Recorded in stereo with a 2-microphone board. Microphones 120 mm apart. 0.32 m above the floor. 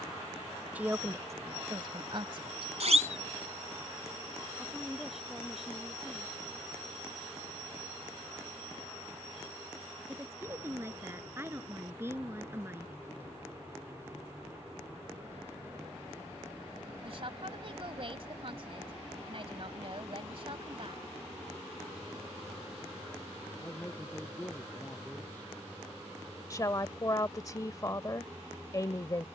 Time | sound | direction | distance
0.8 | a woman speaking | 15° right (ahead or behind) | ?
2.8 | a siren | 65° right (ahead or behind) | ?
4.6 | a woman speaking | centre (ahead or behind) | ?
10.1 | a woman speaking | 20° right (ahead or behind) | ?
17.0 | a woman speaking | 50° right (ahead or behind) | ?
23.6 | a man speaking | 20° left (ahead or behind) | ?
26.5 | a woman speaking | 30° left (ahead or behind) | ?